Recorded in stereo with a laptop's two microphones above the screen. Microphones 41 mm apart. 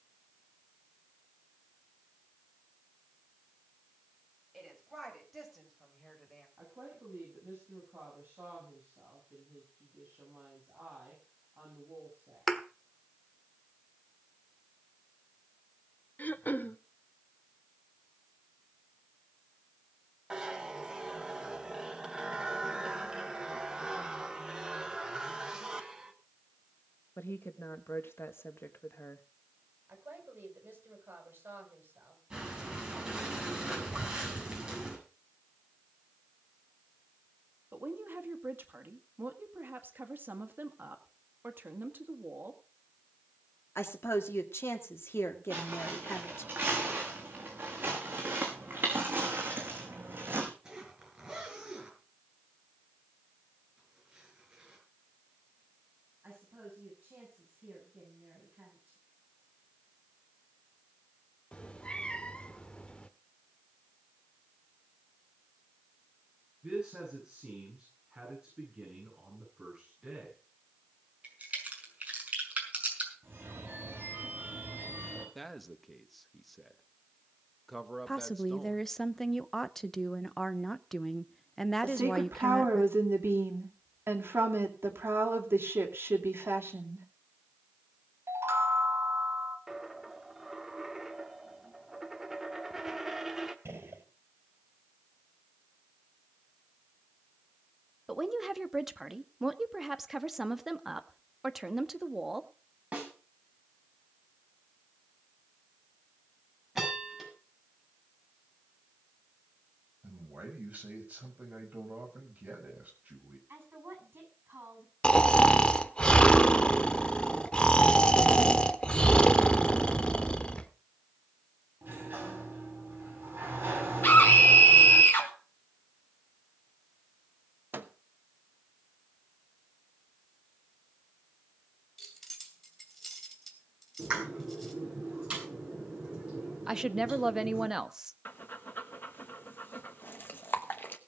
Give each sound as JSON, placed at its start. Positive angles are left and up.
{"t": 4.5, "sound": "a woman speaking", "side_deg": -10, "distance_m": 7.0}
{"t": 6.6, "sound": "a woman speaking", "side_deg": -45, "distance_m": 7.5}
{"t": 12.5, "sound": "a thud", "side_deg": 0, "distance_m": 1.5}
{"t": 16.2, "sound": "throat clearing", "side_deg": 45, "distance_m": 0.6}
{"t": 20.3, "sound": "a zipper", "side_deg": -15, "distance_m": 1.3}
{"t": 27.2, "sound": "a woman speaking", "side_deg": 75, "distance_m": 1.3}
{"t": 29.9, "sound": "a woman speaking", "side_deg": -60, "distance_m": 6.5}
{"t": 32.3, "sound": "breathing", "side_deg": -25, "distance_m": 7.0}
{"t": 37.7, "sound": "a woman speaking", "side_deg": -55, "distance_m": 1.6}
{"t": 43.8, "sound": "a woman speaking", "side_deg": 80, "distance_m": 2.0}
{"t": 45.5, "sound": "footsteps", "side_deg": -50, "distance_m": 7.5}
{"t": 50.6, "sound": "a zipper", "side_deg": -20, "distance_m": 5.5}
{"t": 56.2, "sound": "a woman speaking", "side_deg": -35, "distance_m": 8.0}
{"t": 61.5, "sound": "a cat meowing", "side_deg": 30, "distance_m": 0.8}
{"t": 66.6, "sound": "a man speaking", "side_deg": -25, "distance_m": 8.5}
{"t": 71.2, "sound": "a crack", "side_deg": -35, "distance_m": 5.5}
{"t": 73.2, "sound": "a phone ringing", "side_deg": -55, "distance_m": 6.0}
{"t": 75.3, "sound": "a man speaking", "side_deg": 5, "distance_m": 1.0}
{"t": 78.1, "sound": "a woman speaking", "side_deg": 5, "distance_m": 0.8}
{"t": 81.8, "sound": "a woman speaking", "side_deg": -75, "distance_m": 2.5}
{"t": 88.3, "sound": "a chime", "side_deg": -85, "distance_m": 1.2}
{"t": 89.7, "sound": "a dropped coin", "side_deg": -5, "distance_m": 0.8}
{"t": 93.7, "sound": "a gunshot", "side_deg": -80, "distance_m": 2.5}
{"t": 98.1, "sound": "a woman speaking", "side_deg": -10, "distance_m": 1.2}
{"t": 102.9, "sound": "a snare drum", "side_deg": -35, "distance_m": 7.5}
{"t": 106.8, "sound": "a bell", "side_deg": -10, "distance_m": 6.5}
{"t": 110.0, "sound": "a man speaking", "side_deg": -40, "distance_m": 7.5}
{"t": 113.5, "sound": "a woman speaking", "side_deg": -60, "distance_m": 7.0}
{"t": 115.0, "sound": "snoring", "side_deg": 25, "distance_m": 1.2}
{"t": 121.8, "sound": "a sliding door", "side_deg": -55, "distance_m": 7.5}
{"t": 124.0, "sound": "a scream", "side_deg": 60, "distance_m": 2.5}
{"t": 127.7, "sound": "a microwave", "side_deg": -60, "distance_m": 1.0}
{"t": 132.0, "sound": "keys jangling", "side_deg": 5, "distance_m": 3.5}
{"t": 134.0, "sound": "a pop", "side_deg": -30, "distance_m": 9.0}
{"t": 136.7, "sound": "a woman speaking", "side_deg": -15, "distance_m": 1.0}
{"t": 138.2, "sound": "breathing", "side_deg": 55, "distance_m": 1.1}